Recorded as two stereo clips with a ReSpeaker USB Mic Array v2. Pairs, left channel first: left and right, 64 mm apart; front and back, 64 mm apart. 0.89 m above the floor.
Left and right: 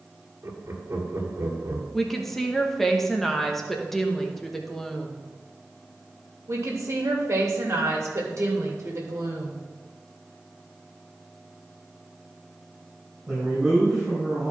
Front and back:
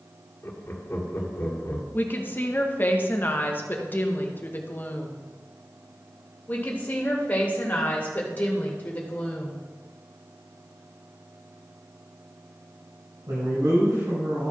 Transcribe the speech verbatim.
We could see her face and eyes, but dimly through the gloom. We could see her face and eyes, but dimly through the gloom. When removed from her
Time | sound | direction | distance
0.4 | laughter | 50° right | 1.9 m
1.9 | a woman speaking | 10° left | 1.0 m
6.5 | a woman speaking | 55° right | 1.8 m
13.3 | a man speaking | 175° right | 4 m